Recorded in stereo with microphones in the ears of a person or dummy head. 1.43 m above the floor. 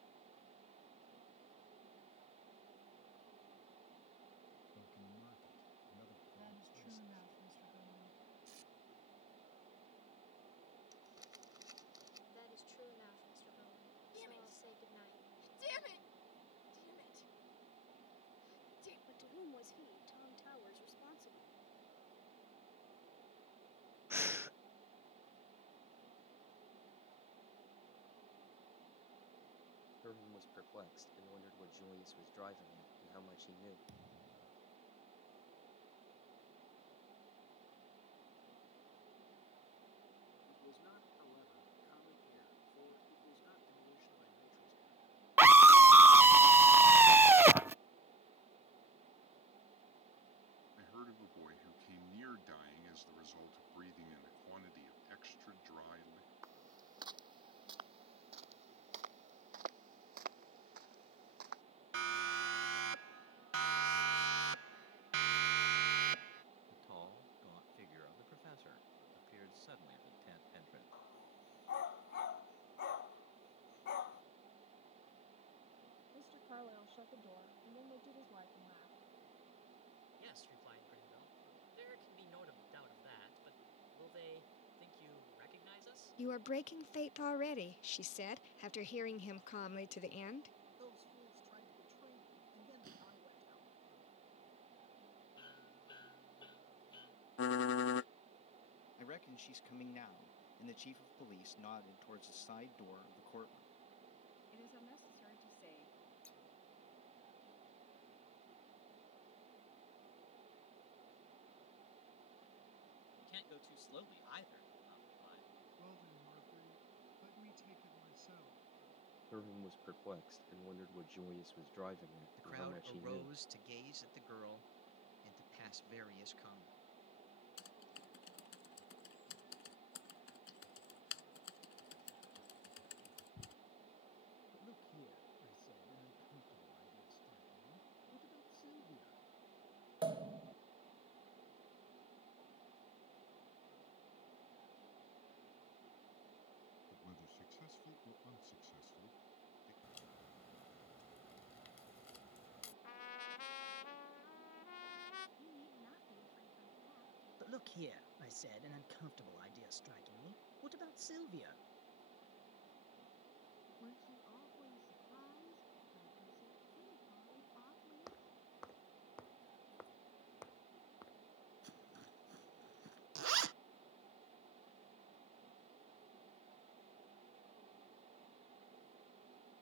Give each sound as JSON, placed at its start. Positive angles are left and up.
{"t": 4.7, "sound": "a man speaking", "side_deg": 60}
{"t": 6.3, "sound": "a woman speaking", "side_deg": -40}
{"t": 8.4, "sound": "tape being pulled", "side_deg": -75}
{"t": 10.9, "sound": "crumpling", "side_deg": -20}
{"t": 12.3, "sound": "a woman speaking", "side_deg": 15}
{"t": 14.1, "sound": "a shout", "side_deg": 65}
{"t": 19.1, "sound": "a woman speaking", "side_deg": 50}
{"t": 24.1, "sound": "breathing", "side_deg": -10}
{"t": 30.0, "sound": "a man speaking", "side_deg": 20}
{"t": 33.9, "sound": "a thud", "side_deg": -65}
{"t": 40.5, "sound": "a man speaking", "side_deg": 70}
{"t": 45.4, "sound": "a scream", "side_deg": -10}
{"t": 50.8, "sound": "a man speaking", "side_deg": -80}
{"t": 56.4, "sound": "footsteps", "side_deg": -15}
{"t": 61.9, "sound": "a siren", "side_deg": -70}
{"t": 66.7, "sound": "a man speaking", "side_deg": -55}
{"t": 70.9, "sound": "a dog barking", "side_deg": 60}
{"t": 76.1, "sound": "a woman speaking", "side_deg": -30}
{"t": 80.2, "sound": "a man speaking", "side_deg": -75}
{"t": 86.2, "sound": "a woman speaking", "side_deg": 40}
{"t": 90.8, "sound": "a woman speaking", "side_deg": -30}
{"t": 92.8, "sound": "an explosion", "side_deg": -50}
{"t": 95.4, "sound": "hammering", "side_deg": 25}
{"t": 97.4, "sound": "typing on a keyboard", "side_deg": 65}
{"t": 99.0, "sound": "a man speaking", "side_deg": 40}
{"t": 104.5, "sound": "a woman speaking", "side_deg": 10}
{"t": 106.2, "sound": "scissors", "side_deg": 5}
{"t": 113.2, "sound": "a man speaking", "side_deg": 75}
{"t": 115.8, "sound": "a man speaking", "side_deg": -45}
{"t": 119.3, "sound": "a man speaking", "side_deg": 0}
{"t": 122.4, "sound": "a man speaking", "side_deg": -70}
{"t": 127.6, "sound": "typing on a keyboard", "side_deg": 55}
{"t": 134.5, "sound": "a man speaking", "side_deg": 25}
{"t": 140.0, "sound": "a pop", "side_deg": -25}
{"t": 146.9, "sound": "a man speaking", "side_deg": 60}
{"t": 149.8, "sound": "a crack", "side_deg": 10}
{"t": 152.8, "sound": "a trumpet", "side_deg": 45}
{"t": 155.4, "sound": "a woman speaking", "side_deg": 10}
{"t": 157.4, "sound": "a man speaking", "side_deg": -60}
{"t": 163.8, "sound": "a woman speaking", "side_deg": 20}
{"t": 168.1, "sound": "footsteps", "side_deg": 0}
{"t": 171.6, "sound": "a rattle", "side_deg": -60}
{"t": 173.2, "sound": "a zipper", "side_deg": -70}